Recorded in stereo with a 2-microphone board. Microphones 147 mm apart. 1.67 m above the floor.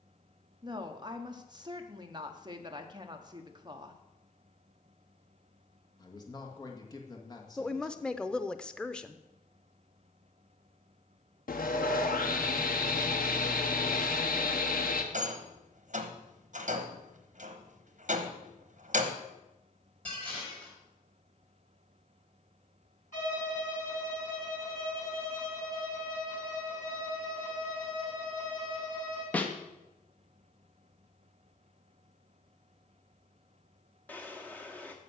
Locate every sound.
0.6 s a woman speaking: 30° right (ahead or behind), 1.1 m
6.0 s a man speaking: 25° left (ahead or behind), 1.8 m
7.6 s a woman speaking: 5° left (ahead or behind), 0.5 m
11.5 s sawing: 75° left (ahead or behind), 1.1 m
15.1 s a rattle: 60° right (ahead or behind), 1.1 m
20.1 s dishes clattering: 10° left (ahead or behind), 6 m
23.1 s a violin: 65° left (ahead or behind), 3 m
29.3 s a snare drum: 10° left (ahead or behind), 1.1 m
34.1 s a drawer: 10° left (ahead or behind), 1.2 m